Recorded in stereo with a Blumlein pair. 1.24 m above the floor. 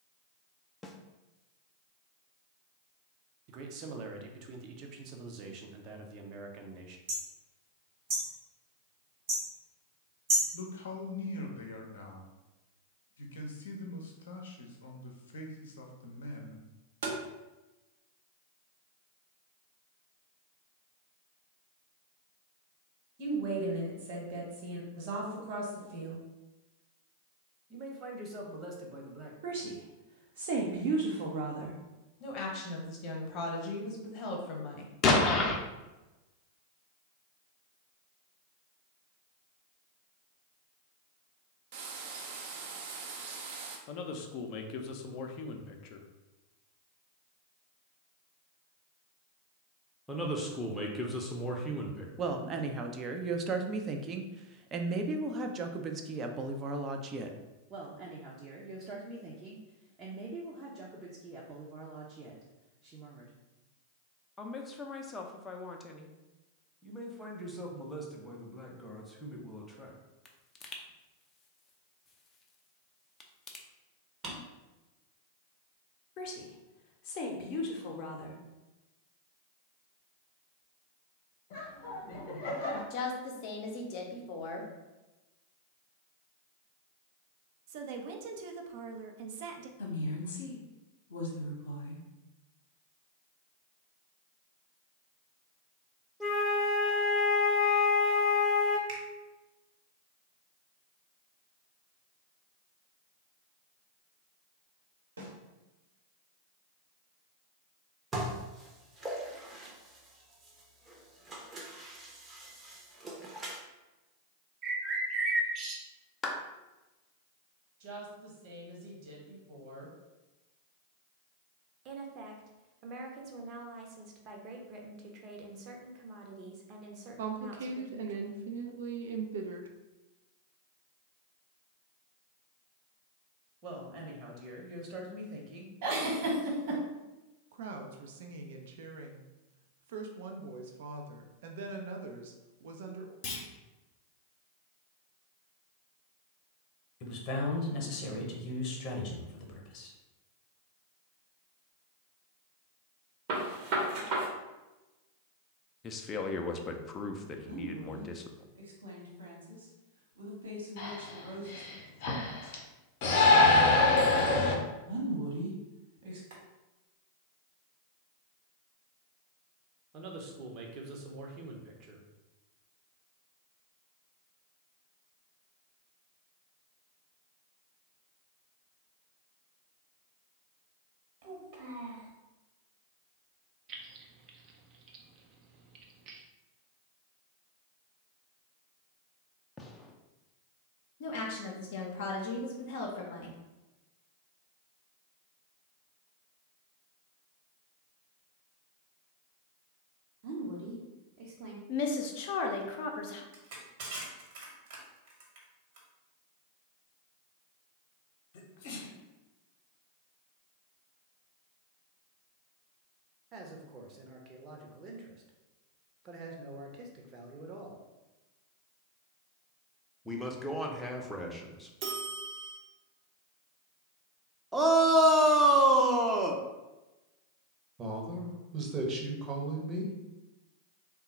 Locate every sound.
0.8 s a snare drum: 10° left, 0.5 m
3.5 s a man speaking: 40° right, 0.7 m
7.1 s hammering: 50° right, 1.4 m
10.5 s a man speaking: 60° left, 0.7 m
17.0 s tapping: 55° right, 0.7 m
23.2 s a woman speaking: 45° right, 1.3 m
27.7 s a man speaking: 25° right, 1.0 m
29.4 s a woman speaking: 50° right, 0.7 m
32.2 s a woman speaking: 35° left, 1.0 m
35.0 s an explosion: 25° left, 0.7 m
41.7 s frying: 50° right, 0.6 m
43.9 s a man speaking: 40° left, 0.6 m
50.1 s a man speaking: 5° left, 0.7 m
52.2 s a woman speaking: 25° right, 0.5 m
57.7 s a woman speaking: 30° right, 0.7 m
64.4 s a woman speaking: 15° left, 0.6 m
66.8 s a man speaking: 5° left, 0.9 m
70.2 s a pop: 20° left, 0.6 m
74.2 s a drawer: 25° right, 0.9 m
76.2 s a woman speaking: 40° left, 0.8 m
81.5 s laughter: 45° left, 1.0 m
82.9 s a woman speaking: 45° left, 0.8 m
87.7 s a woman speaking: 50° right, 0.6 m
89.8 s a woman speaking: 60° left, 0.9 m
96.2 s a flute: straight ahead, 0.8 m
98.9 s a finger snap: 45° right, 1.4 m
105.2 s a snare drum: 70° right, 1.1 m
108.1 s dishes clattering: 20° right, 0.8 m
114.6 s a bird: 30° right, 0.8 m
116.2 s a clap: 20° left, 0.6 m
117.8 s a woman speaking: 50° right, 1.3 m
121.8 s a woman speaking: 35° right, 0.9 m
127.2 s a woman speaking: 60° right, 0.5 m
133.6 s a woman speaking: 35° right, 1.1 m
135.8 s a giggle: 50° right, 1.4 m
137.5 s a woman speaking: 55° right, 0.6 m
143.2 s a clunk: 40° left, 0.8 m
147.0 s a man speaking: 40° left, 1.0 m
153.3 s a gunshot: 45° right, 1.0 m
155.8 s a man speaking: 25° left, 0.5 m
157.4 s a woman speaking: 70° right, 1.2 m
160.8 s breathing: 50° left, 1.0 m
163.0 s a shout: 40° left, 0.8 m
164.9 s a woman speaking: 50° right, 1.4 m
166.3 s boiling: 55° right, 1.1 m
169.9 s a man speaking: 35° right, 0.9 m
181.2 s a child speaking: 55° right, 1.4 m
183.7 s keys jangling: 35° right, 0.6 m
189.6 s a gunshot: 15° left, 0.6 m
191.0 s a woman speaking: 55° left, 0.7 m
200.2 s a woman speaking: 45° right, 0.8 m
201.7 s a woman speaking: 50° left, 0.7 m
203.3 s crushing: 50° right, 1.3 m
208.3 s a sneeze: 50° left, 0.9 m
213.3 s a man speaking: 30° right, 0.9 m
220.1 s a man speaking: 5° left, 0.7 m
221.8 s a bell: 40° right, 0.8 m
224.5 s a shout: 10° right, 0.7 m
227.8 s a man speaking: 25° right, 0.9 m